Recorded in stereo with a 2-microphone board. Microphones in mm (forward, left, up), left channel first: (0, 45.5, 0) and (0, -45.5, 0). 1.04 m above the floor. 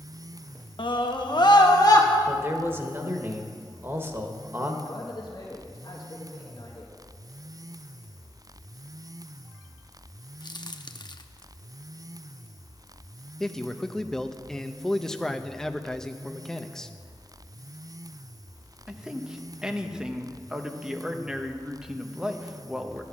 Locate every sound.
0.8 s a scream: 65° left (ahead or behind), 1.0 m; by 2.1 s 45° left (ahead or behind), 2 m
2.3 s a man speaking: 25° right (ahead or behind), 1.2 m
4.8 s a man speaking: 50° left (ahead or behind), 1.8 m
10.4 s a crack: 55° left (ahead or behind), 0.6 m
13.4 s a man speaking: 5° left (ahead or behind), 0.7 m
18.9 s a man speaking: 10° right (ahead or behind), 0.9 m